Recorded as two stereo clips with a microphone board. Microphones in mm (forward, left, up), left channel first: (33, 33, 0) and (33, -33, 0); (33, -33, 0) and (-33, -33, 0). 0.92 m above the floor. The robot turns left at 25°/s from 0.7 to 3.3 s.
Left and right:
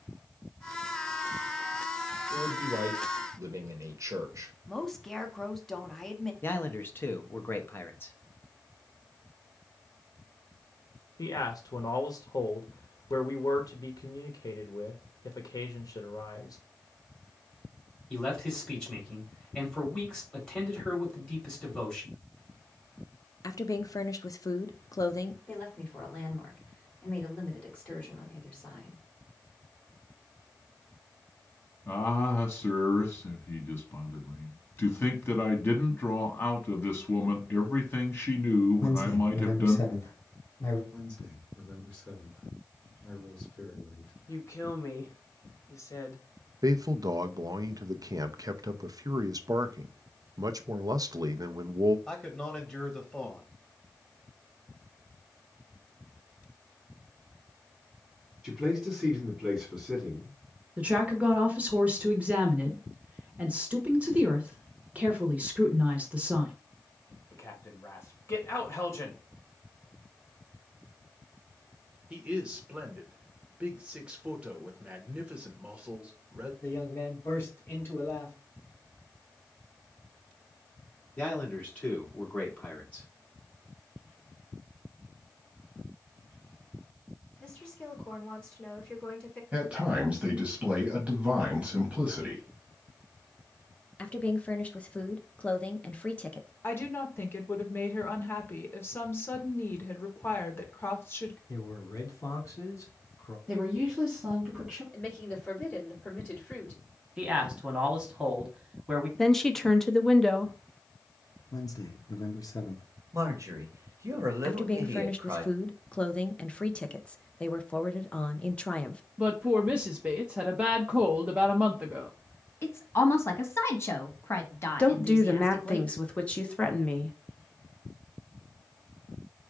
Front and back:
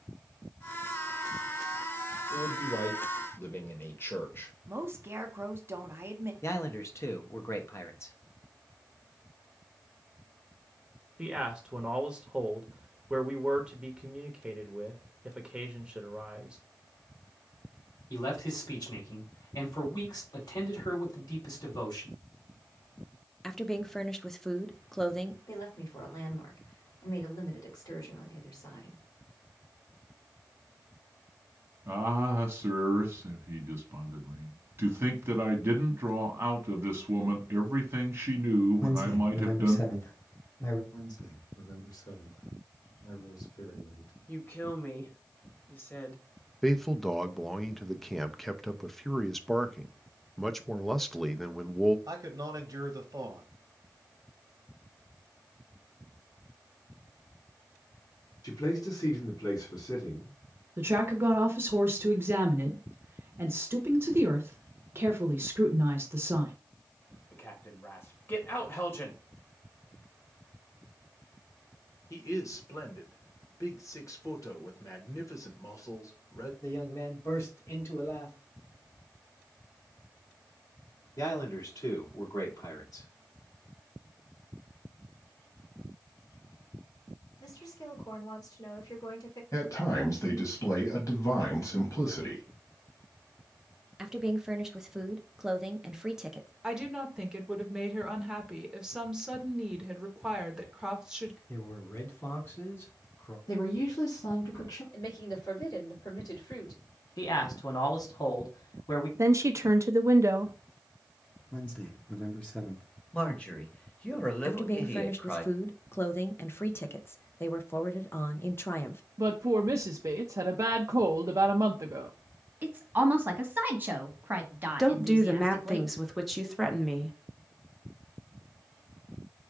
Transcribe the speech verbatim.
Or would you like living in a church? Most scarecrows don't, I admit. The Islanders, too, were great pirates. We asked, when all was told, where we were to be communicated with if occasion should arise. He left his speech-making, and for weeks attended her with the deepest devotion. After being furnished with food, clothing, they left me for a landmark and made a limited excursion on either side. Ah, sir, said he despondently, to think that I didn't draw out of this woman everything she knew when I might have done. seventh. My Wednesday, November seventh. I rose very late. You kill me, he said. Faithful dog belonging to the camp kept up a furious barking, much more lustily than when Wolf. I could not endure the thought. She placed a seat in the place for sitting. The tracker got off his horse to examine it, and stooping to the earth, carefully scrutinized the sign. The captain rasped, "Get out, Helgen!" He is splendid. Big six-footer with magnificent muscles. Red. The young man burst into a laugh. The Islanders, too, were great pirates. Mister Skillicorn wants to know if you're going to fix... At times, they display a divine simplicity. After being furnished with food, clothing, and free tickets. I do not think it would have made her unhappy if some sudden need had required that Crofts should... There were red foxes. Crofts. They were usually slung to cook sugar, making the forbidden the permitted fruit. He asked, when all was told, where we... Then she turned to the window. Wednesday, November seventh. Marjorie, you're a little After being idiot, furnished cried... with food, clothing, and free tickets, they were forwarded on in triumph. But poor Missus Bates had a bad cold about a month ago. It's almost like a sideshow, cried Dot. Don't do the mad things with which you threaten me.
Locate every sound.
2.3 s a man speaking: 30° right, 1.1 m; by 4.5 s 55° right, 1.1 m
4.7 s a woman speaking: 175° left, 0.8 m
6.4 s a man speaking: 35° left, 0.8 m
11.2 s a man speaking: 105° left, 0.8 m
18.1 s a man speaking: 15° left, 3 m
23.4 s a woman speaking: 85° left, 0.6 m
25.5 s a woman speaking: 20° left, 2.5 m
31.9 s a man speaking: 135° left, 1.1 m
38.8 s a man speaking: 40° left, 2 m
40.9 s a man speaking: 15° left, 2.5 m
44.3 s a woman speaking: 55° left, 1.5 m
46.6 s a man speaking: 85° right, 0.5 m
52.1 s a man speaking: 165° left, 1.2 m
58.4 s a man speaking: straight ahead, 2.5 m
60.8 s a woman speaking: 145° right, 1.0 m
67.3 s a man speaking: 50° left, 1.7 m
72.1 s a man speaking: 20° right, 1.4 m
76.6 s a man speaking: 35° left, 2.5 m
81.2 s a man speaking: 20° left, 2.5 m
87.4 s a woman speaking: 20° left, 2.5 m
89.5 s a man speaking: 20° right, 1.7 m
94.0 s a woman speaking: 115° left, 0.7 m
96.6 s a woman speaking: 105° left, 1.0 m
101.5 s a man speaking: 50° left, 2 m
103.5 s a woman speaking: 10° right, 1.9 m
104.9 s a woman speaking: 20° left, 2.5 m
107.2 s a man speaking: 15° right, 1.6 m
109.2 s a woman speaking: 175° left, 0.6 m
111.5 s a man speaking: 70° left, 0.8 m
113.1 s a man speaking: 70° right, 1.2 m
114.4 s a woman speaking: 25° left, 0.6 m
119.2 s a woman speaking: 155° right, 0.5 m
122.6 s a woman speaking: 125° left, 1.1 m
124.8 s a woman speaking: 90° left, 0.8 m